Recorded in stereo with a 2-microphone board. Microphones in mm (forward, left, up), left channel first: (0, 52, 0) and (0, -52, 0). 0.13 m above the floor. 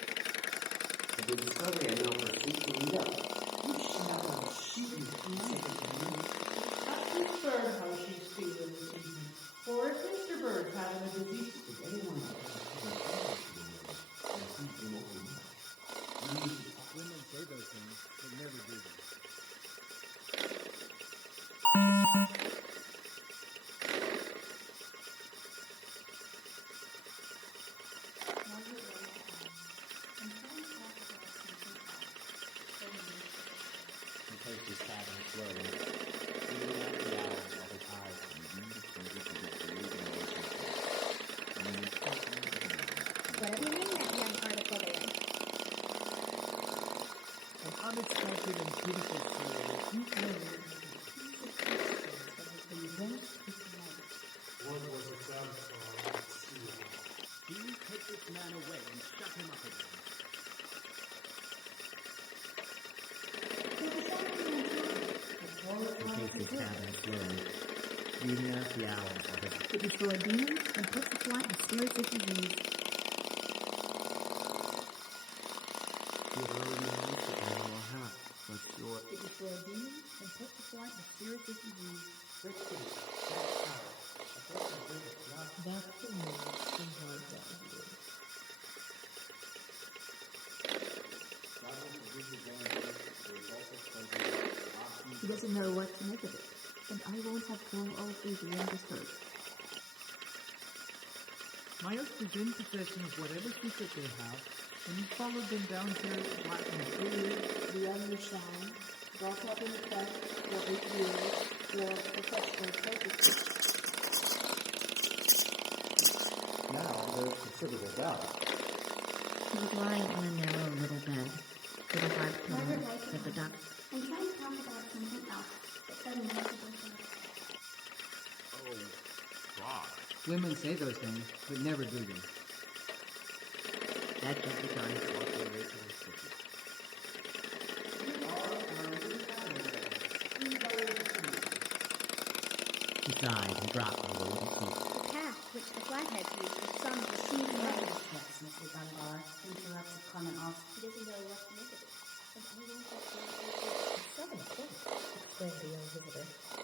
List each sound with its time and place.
1.1 s a man speaking: 15° left (ahead or behind), 8 m
3.6 s a woman speaking: 80° right, 9.5 m
5.2 s a woman speaking: 70° right (ahead or behind), 10 m
6.9 s a woman speaking: centre (ahead or behind), 9.5 m
11.7 s a man speaking: 5° left (ahead or behind), 8 m
16.9 s a man speaking: 35° left (ahead or behind), 1.6 m
21.6 s an alarm: 20° left (ahead or behind), 0.8 m
28.4 s a woman speaking: 15° right (ahead or behind), 7 m
34.3 s a man speaking: 10° right (ahead or behind), 4.5 m
38.3 s a man speaking: 5° left (ahead or behind), 2 m
43.4 s a woman speaking: 20° left (ahead or behind), 2.5 m
47.6 s a man speaking: 20° right (ahead or behind), 1.1 m
49.9 s a woman speaking: 40° left (ahead or behind), 3.5 m
54.6 s a man speaking: 80° right, 8 m
57.5 s a man speaking: 10° right (ahead or behind), 1.7 m
63.8 s a woman speaking: 75° right (ahead or behind), 7 m
66.0 s a man speaking: 20° right (ahead or behind), 2.0 m
69.7 s a woman speaking: 15° left (ahead or behind), 1.4 m
76.3 s a man speaking: 20° left (ahead or behind), 1.3 m
79.1 s a woman speaking: 10° right (ahead or behind), 3 m
82.4 s a man speaking: 5° left (ahead or behind), 5.5 m
85.6 s a woman speaking: 65° left (ahead or behind), 3.5 m
91.6 s a man speaking: 70° right (ahead or behind), 7.5 m
95.2 s a woman speaking: 25° left (ahead or behind), 1.2 m
101.8 s a man speaking: 15° right (ahead or behind), 1.2 m
107.0 s a woman speaking: 65° left (ahead or behind), 4 m
113.2 s writing: 30° right (ahead or behind), 1.0 m
116.7 s a man speaking: 30° right (ahead or behind), 4 m
119.5 s a woman speaking: 10° right (ahead or behind), 1.4 m
122.5 s a woman speaking: 15° right (ahead or behind), 7.5 m
128.5 s a man speaking: 5° right (ahead or behind), 1.1 m
130.3 s a man speaking: 5° left (ahead or behind), 1.1 m
134.2 s a man speaking: 10° left (ahead or behind), 1.6 m
138.0 s a man speaking: 25° left (ahead or behind), 9 m
143.0 s a man speaking: 10° right (ahead or behind), 1.3 m
144.9 s a woman speaking: 5° right (ahead or behind), 2 m
147.1 s a woman speaking: 35° left (ahead or behind), 7 m
150.8 s a woman speaking: 5° right (ahead or behind), 3.5 m
154.0 s a woman speaking: 20° left (ahead or behind), 2.5 m